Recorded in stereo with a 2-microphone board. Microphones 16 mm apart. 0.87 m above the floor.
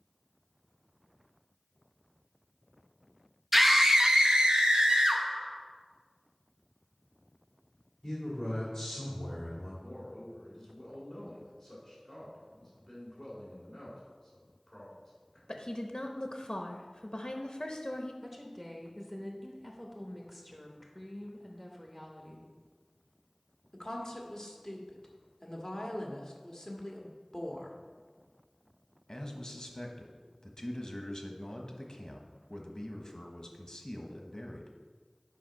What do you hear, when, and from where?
3.5 s a scream: 10° right (ahead or behind), 0.7 m; by 5.2 s 75° right (ahead or behind), 1.4 m
8.0 s a man speaking: 40° left (ahead or behind), 2 m
9.8 s a man speaking: 15° left (ahead or behind), 4 m
15.5 s a woman speaking: 55° left (ahead or behind), 0.7 m
18.2 s a woman speaking: 25° right (ahead or behind), 1.1 m
23.7 s a woman speaking: 35° left (ahead or behind), 1.5 m
29.1 s a man speaking: 40° left (ahead or behind), 1.0 m